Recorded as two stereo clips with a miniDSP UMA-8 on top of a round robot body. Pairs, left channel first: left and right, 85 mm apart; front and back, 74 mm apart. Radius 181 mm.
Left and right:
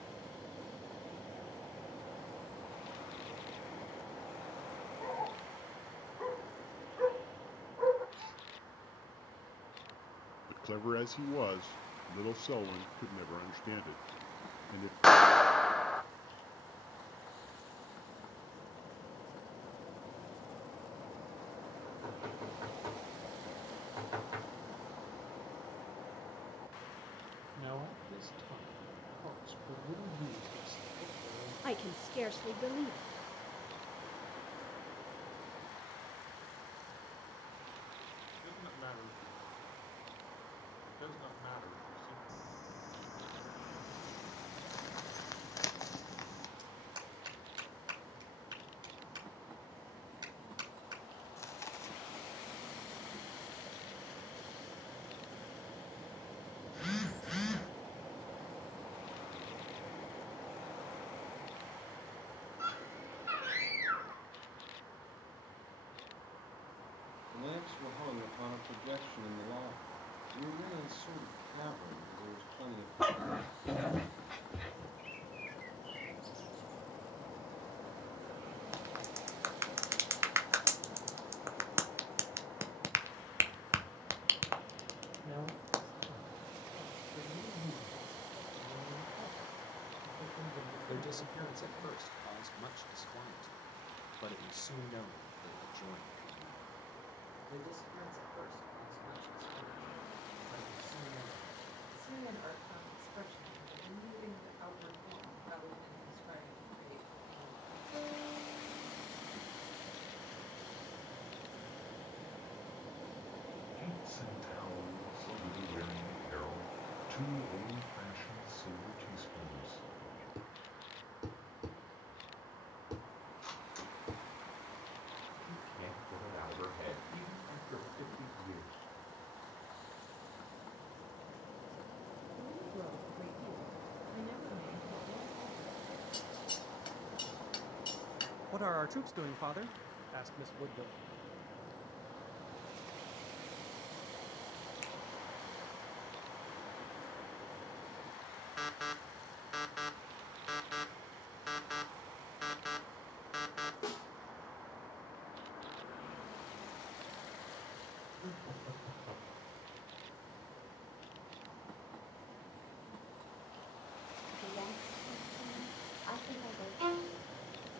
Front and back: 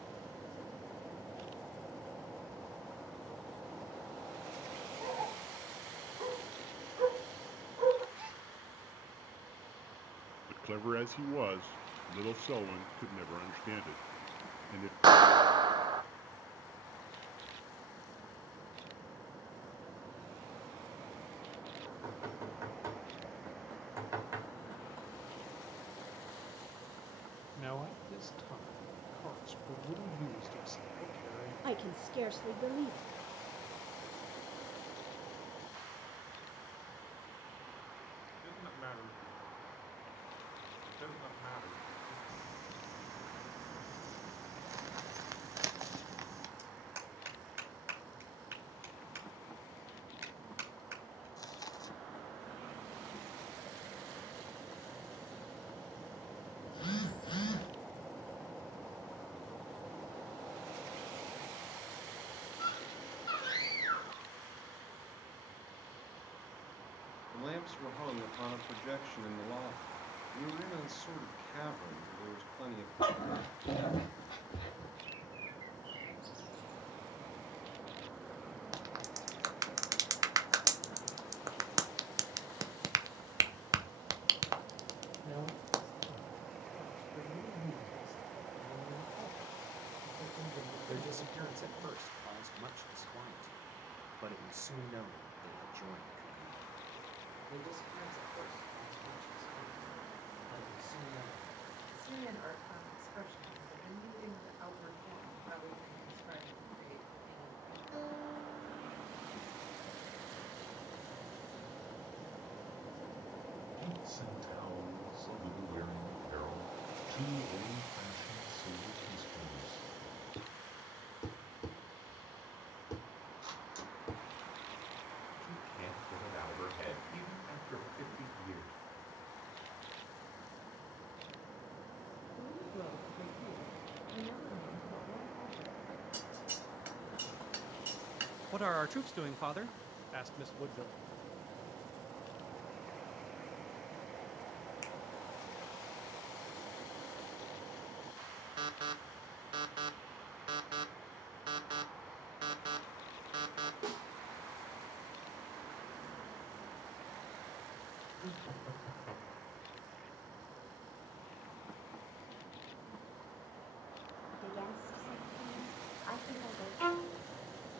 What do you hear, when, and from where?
5.0 s a dog barking: 140° left, 1.3 m; by 8.1 s 155° right, 2 m
8.2 s a gasp: 110° right, 0.9 m
10.5 s a man speaking: 120° left, 0.5 m
15.0 s a clap: 175° left, 0.6 m
21.9 s knocking: 130° right, 3.5 m
27.6 s a man speaking: 85° right, 1.1 m
31.6 s a woman speaking: 175° left, 0.5 m
38.4 s a man speaking: 65° left, 1.6 m
42.3 s crumpling: 135° left, 0.9 m
46.6 s a clap: 125° right, 5.5 m
51.4 s chewing: 35° left, 0.6 m
56.7 s a phone buzzing: 5° left, 0.6 m
62.6 s a scream: 30° right, 2.5 m
67.3 s a man speaking: 90° right, 1.7 m
73.0 s a dog barking: straight ahead, 0.6 m
75.0 s a bird: 175° left, 0.8 m
78.7 s a crack: 150° right, 1.0 m
85.2 s a man speaking: 120° right, 3 m
90.9 s a man speaking: 125° left, 1.3 m
97.5 s a man speaking: 135° right, 3 m
101.9 s a woman speaking: 115° right, 4.5 m
107.9 s a guitar: 130° right, 4.5 m
113.8 s a man speaking: 170° left, 4 m
120.3 s a thud: 45° right, 0.6 m
123.4 s a camera shutter: 170° left, 2.5 m
125.4 s a man speaking: 80° right, 3 m
132.4 s a woman speaking: 50° right, 1.2 m
136.1 s scissors: 115° left, 1.9 m
138.5 s a man speaking: 100° right, 0.5 m
144.8 s a finger snap: 35° left, 1.1 m
148.6 s an alarm: straight behind, 0.6 m
153.8 s a snare drum: 140° left, 1.4 m
158.2 s laughter: 75° right, 3 m
164.4 s a woman speaking: 60° left, 2 m
166.8 s a violin: 65° right, 0.5 m